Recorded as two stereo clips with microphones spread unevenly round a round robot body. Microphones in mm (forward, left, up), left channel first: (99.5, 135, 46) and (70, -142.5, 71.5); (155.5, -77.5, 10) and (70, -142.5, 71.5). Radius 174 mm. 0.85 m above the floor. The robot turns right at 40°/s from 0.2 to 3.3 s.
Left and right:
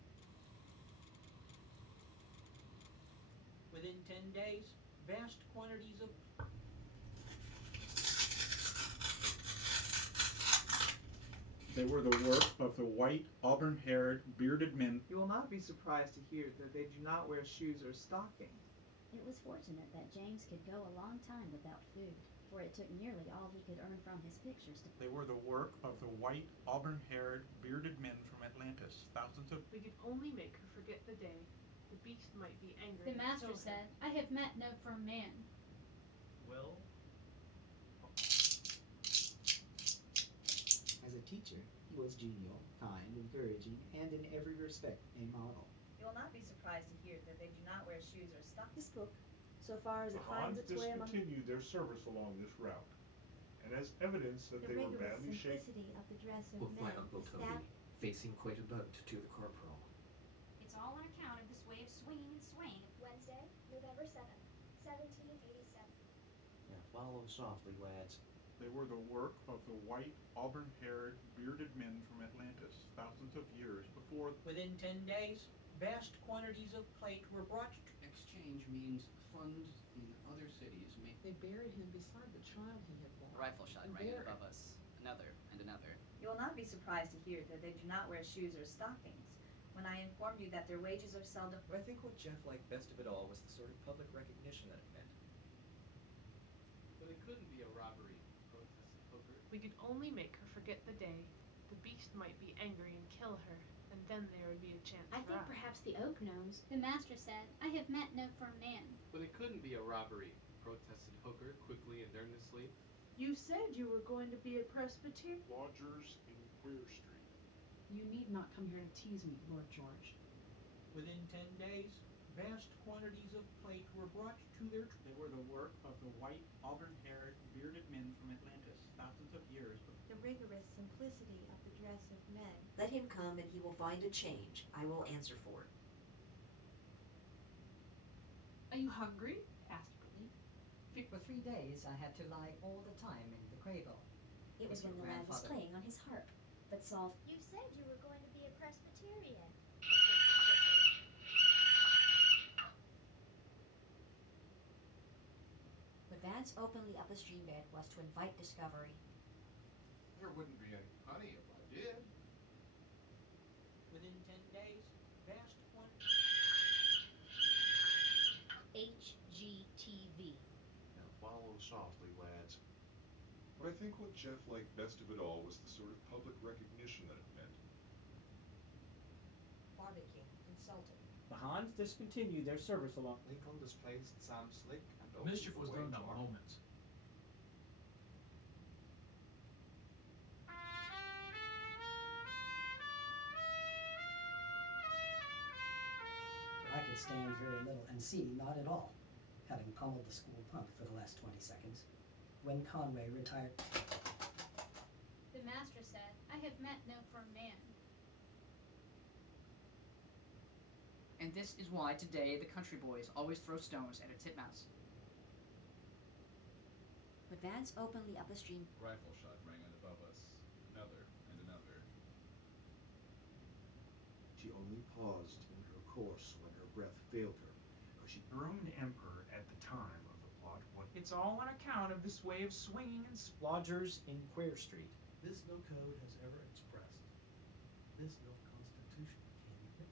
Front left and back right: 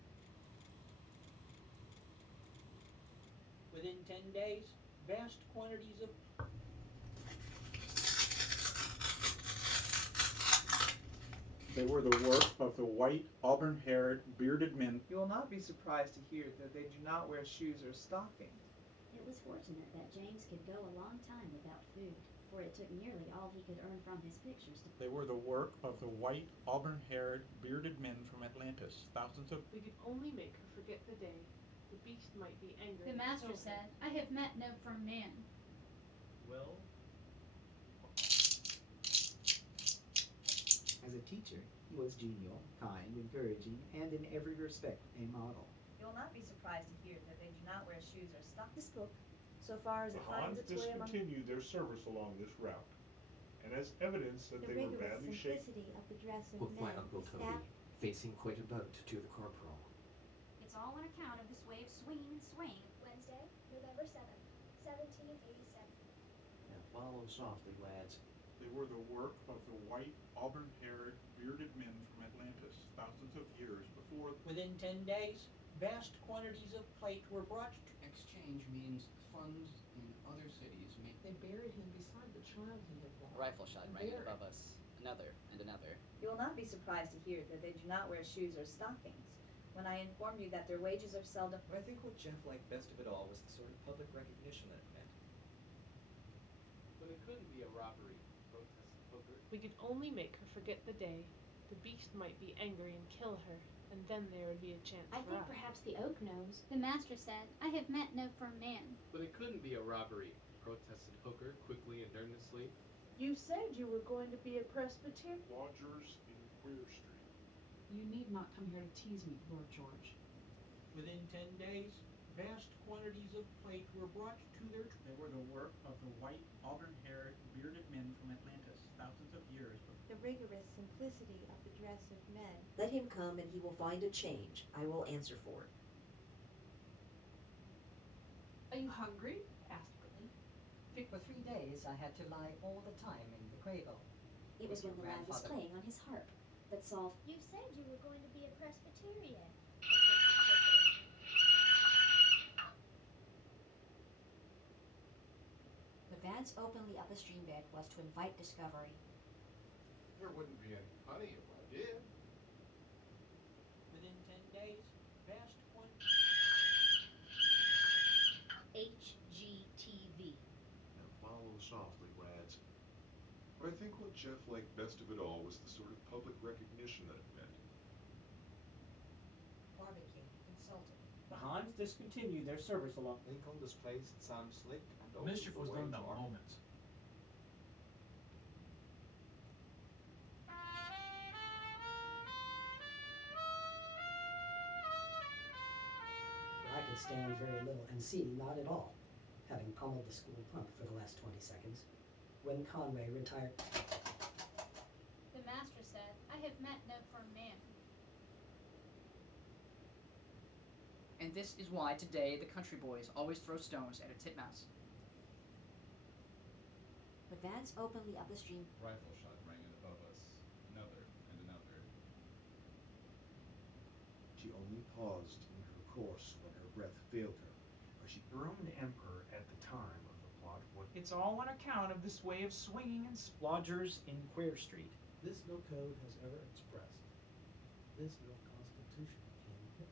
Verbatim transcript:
Within ten days, vast quantities of They were the work of the white, auburn-haired, bearded men. You will not be surprised to hear that they do not wear shoes or stockings. It was fortunate that James could go a long time without food, for it took nearly all he could earn from his pictures to... They were the work of the white, auburn-haired, bearded men from Atlantis, thousands of... We could only make her forget the day. The beast might be angry. The master said, I have met no firm man. Well... As a teacher, he was genial, kind, encouraging, and in every respect a model. You will not be surprised to hear that they do not wear shoes or stockings. This book, so far as it finds its way among... discontinued their service along this route, and as evidence that the they were badly shaped... of the dress of men, my Uncle Toby, that... facing quite a bout to the corporal. It's all on account of this way of swinging and swaying. Wednesday, November seventh, seventeen eighty-seven. Now follow softly, lads. They were the work of the white, auburn-haired, bearded men from Atlantis, thousands of years before... Within ten days, vast quantities of plate were brought to... Exchange means funds in other cities may... They buried him beside the child he had lost. A rifle shot rang above us. Another and another. You will not be surprised to hear that they do not wear shoes or stockings. When I informed you that their wages are seldom... But I think what Jeff liked best of it all was the sort of public recognition that it meant. But it couldn't be a robbery, protested Hooker. We could only make her forget the day. The beast might be angry and kill her, and then there would be a chance I for I think us. Perhaps the oak knows. The master said, I have met no firm man. But it couldn't be a robbery, protested Hooker quickly and earnestly. You said you were going to be a Presbyterian. Lodgers in Queer Street. You need not come here to tease me, Lord George. Within ten days, vast quantities of plate were brought to their... They were the work of the white, auburn-haired, bearded men from Atlantis, thousands of years before... The rigorous simplicity of the dress of men. Let him come and he will find a change. I will answer for it. Are you hungry? Asked Billy. For three days I had to lie all the time in the cradle. It was when the lad was playing on his harp. But Saul... You said you were going to be a Presbyterian. The dance openly up the stream bed was to invite discovery. There wouldn't be any honey if I did. Within ten days, vast one... H G T V. Now follow softly, lads. But I think what Jeff liked best of it all was the sort of public recognition that it meant. Barbecue, insulted. The Hans discontinued their service along... Lincoln displaced Sam Slick and... The mischief was done in a moment. I could stand very little and see not at all, having pummeled the school pump for the last twenty seconds. When Conway retired... The master said, I have met no firm man. And this is why today the country boys always throw stones at a titmouse. Advance openly up the stream. Rifle shot rang above us. Another and another. She only paused in her course when her breath failed her, for she groaned emperor at the time of the plot. What it's all on account of this way of swinging and lodgers in Queer Street. This no code has ever expressed. This no constitution can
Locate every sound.
3.7 s a man speaking: 135° left, 1.3 m
6.4 s tearing paper: 120° right, 0.5 m
11.8 s a man speaking: 125° left, 1.0 m
15.1 s a woman speaking: 175° right, 1.4 m
19.1 s a woman speaking: 150° left, 0.5 m
25.0 s a man speaking: 85° right, 0.7 m
29.7 s a woman speaking: 135° left, 1.2 m
33.0 s a woman speaking: 155° right, 0.9 m
36.4 s a man speaking: 120° left, 0.7 m
38.2 s chewing: 90° right, 0.8 m
41.0 s a man speaking: 30° right, 1.1 m
46.0 s a woman speaking: 150° left, 1.6 m
48.8 s a woman speaking: 5° left, 0.7 m
50.1 s a man speaking: 140° right, 0.6 m
54.6 s a woman speaking: 135° right, 0.6 m
56.6 s a man speaking: 175° right, 1.6 m
60.6 s a woman speaking: 30° left, 1.1 m
63.0 s a woman speaking: 145° left, 1.7 m
66.7 s a man speaking: 165° right, 0.6 m
68.6 s a man speaking: 160° left, 0.8 m
74.4 s a man speaking: 140° left, 1.7 m
78.0 s a man speaking: straight behind, 1.9 m
81.2 s a woman speaking: 60° left, 1.0 m
83.3 s a man speaking: 80° right, 0.6 m
86.2 s a woman speaking: 145° left, 1.4 m
91.7 s a man speaking: 150° right, 0.6 m
97.0 s a man speaking: 135° left, 1.2 m
99.5 s a woman speaking: 85° right, 0.6 m
105.1 s a woman speaking: 70° left, 1.0 m
106.7 s a woman speaking: 65° right, 0.7 m
109.1 s a man speaking: 175° left, 1.5 m
113.2 s a woman speaking: 125° left, 1.4 m
115.5 s a man speaking: 20° left, 0.8 m
117.9 s a woman speaking: 60° left, 0.8 m
120.9 s a man speaking: 160° left, 0.7 m
125.0 s a man speaking: 175° left, 1.6 m
130.1 s a woman speaking: 120° right, 0.6 m
132.8 s a woman speaking: 135° left, 1.6 m
138.7 s a woman speaking: 95° left, 1.2 m
141.1 s a man speaking: 165° left, 0.8 m
144.6 s a woman speaking: 125° left, 1.4 m
147.2 s a woman speaking: 40° left, 0.8 m
149.8 s a scream: 160° right, 0.6 m
156.1 s a woman speaking: 175° right, 0.8 m
160.2 s a man speaking: 105° left, 1.5 m
163.9 s a man speaking: 145° left, 1.0 m
166.0 s a scream: 160° right, 1.1 m
168.7 s a woman speaking: 160° right, 0.5 m
170.9 s a man speaking: 170° left, 1.4 m
173.6 s a man speaking: 155° right, 1.1 m
179.8 s a woman speaking: 155° left, 1.6 m
181.3 s a man speaking: 140° left, 0.6 m
183.2 s a man speaking: 165° left, 1.4 m
185.2 s a man speaking: 150° left, 1.8 m
190.5 s a trumpet: 130° left, 1.8 m
196.6 s a man speaking: 110° left, 1.6 m
203.6 s a bird: 140° left, 1.1 m
205.3 s a woman speaking: 145° left, 1.6 m
211.2 s a man speaking: 5° left, 1.1 m
217.3 s a woman speaking: 50° left, 0.6 m
218.8 s a man speaking: 130° left, 1.9 m
224.4 s a man speaking: 175° right, 1.4 m
228.3 s a man speaking: 90° left, 1.0 m
230.9 s a woman speaking: 120° right, 0.8 m
233.4 s a man speaking: 20° right, 0.8 m
235.2 s a man speaking: 135° left, 1.6 m